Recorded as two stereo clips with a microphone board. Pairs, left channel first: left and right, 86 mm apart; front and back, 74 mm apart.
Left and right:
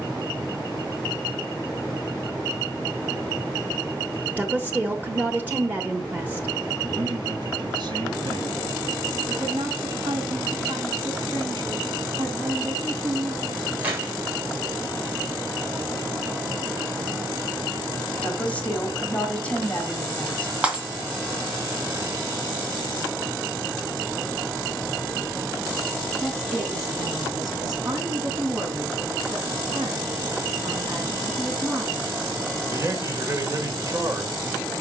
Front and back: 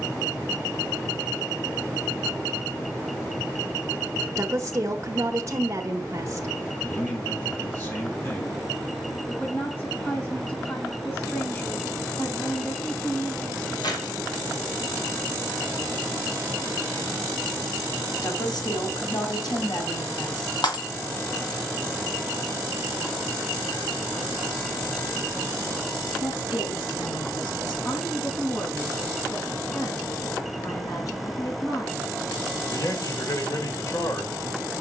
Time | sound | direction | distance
4.4 | a woman speaking | 150° right | 0.9 m
6.8 | a man speaking | 60° right | 4 m
9.3 | a woman speaking | 60° right | 4 m
13.8 | keys jangling | 20° right | 3.5 m
18.2 | a woman speaking | 15° left | 2.5 m
20.6 | breaking glass | 20° right | 2 m
26.2 | a woman speaking | 5° right | 5 m
27.9 | a woman speaking | 35° right | 4.5 m
32.7 | a man speaking | 40° right | 1.8 m